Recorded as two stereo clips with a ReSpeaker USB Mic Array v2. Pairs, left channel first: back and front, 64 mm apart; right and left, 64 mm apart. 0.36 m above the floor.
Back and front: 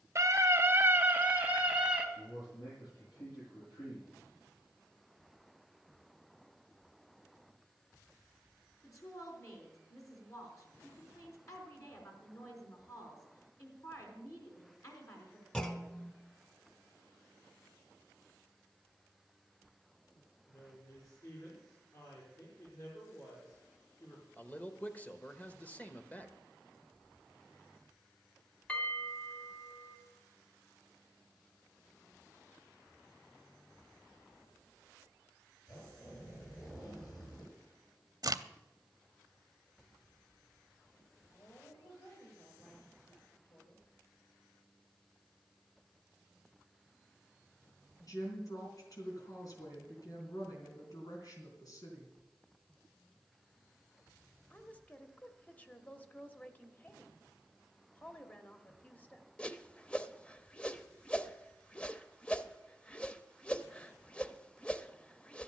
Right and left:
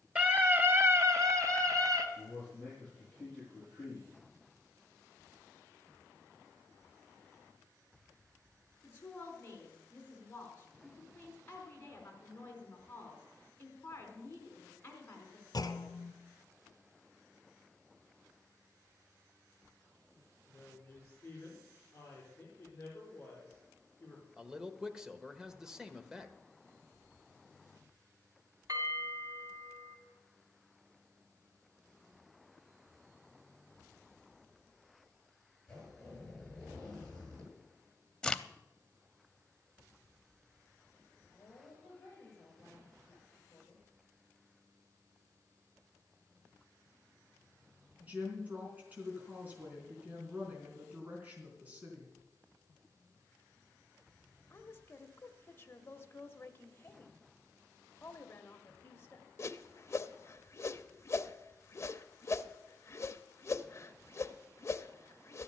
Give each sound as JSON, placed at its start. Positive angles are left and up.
{"t": 0.1, "sound": "a scream", "azimuth_deg": 25, "distance_m": 1.6}
{"t": 2.1, "sound": "a man speaking", "azimuth_deg": -170, "distance_m": 7.5}
{"t": 8.8, "sound": "a woman speaking", "azimuth_deg": -145, "distance_m": 4.0}
{"t": 15.5, "sound": "a clunk", "azimuth_deg": -105, "distance_m": 1.1}
{"t": 20.5, "sound": "a woman speaking", "azimuth_deg": -150, "distance_m": 5.0}
{"t": 24.4, "sound": "a man speaking", "azimuth_deg": 160, "distance_m": 1.0}
{"t": 28.7, "sound": "a bell", "azimuth_deg": 105, "distance_m": 3.0}
{"t": 35.7, "sound": "a zipper", "azimuth_deg": -165, "distance_m": 8.5}
{"t": 38.2, "sound": "a crack", "azimuth_deg": -10, "distance_m": 0.5}
{"t": 41.3, "sound": "a woman speaking", "azimuth_deg": -145, "distance_m": 6.0}
{"t": 48.0, "sound": "a woman speaking", "azimuth_deg": 155, "distance_m": 3.5}
{"t": 54.5, "sound": "a woman speaking", "azimuth_deg": -125, "distance_m": 1.3}
{"t": 59.4, "sound": "a whoosh", "azimuth_deg": -110, "distance_m": 0.6}